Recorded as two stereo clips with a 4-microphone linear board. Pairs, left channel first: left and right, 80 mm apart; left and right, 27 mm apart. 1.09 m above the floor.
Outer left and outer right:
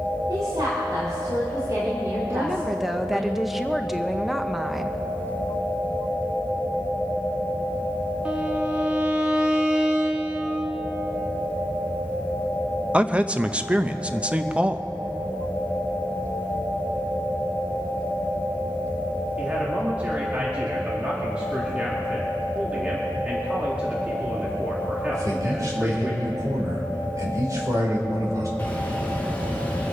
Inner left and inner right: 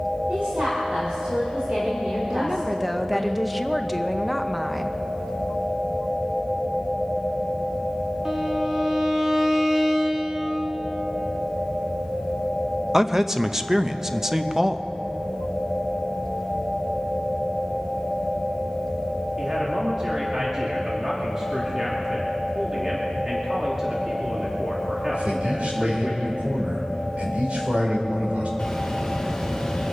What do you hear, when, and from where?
0.3 s a woman speaking: 50° right (ahead or behind), 3.5 m; by 3.3 s 25° right (ahead or behind), 2 m
2.3 s a woman speaking: centre (ahead or behind), 0.9 m
8.2 s a violin: 15° right (ahead or behind), 1.0 m
12.9 s a man speaking: 15° right (ahead or behind), 0.6 m
19.4 s a man speaking: 15° right (ahead or behind), 2.5 m
25.1 s a man speaking: 45° right (ahead or behind), 4 m
28.6 s a bird: 20° left (ahead or behind), 2.5 m